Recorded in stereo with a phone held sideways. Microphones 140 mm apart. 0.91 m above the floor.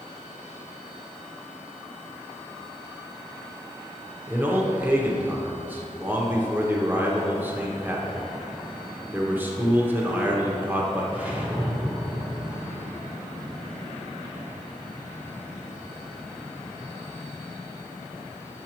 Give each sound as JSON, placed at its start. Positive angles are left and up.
{"t": 4.3, "sound": "a man speaking", "side_deg": -15, "distance_m": 0.7}
{"t": 11.1, "sound": "a whoosh", "side_deg": -10, "distance_m": 0.7}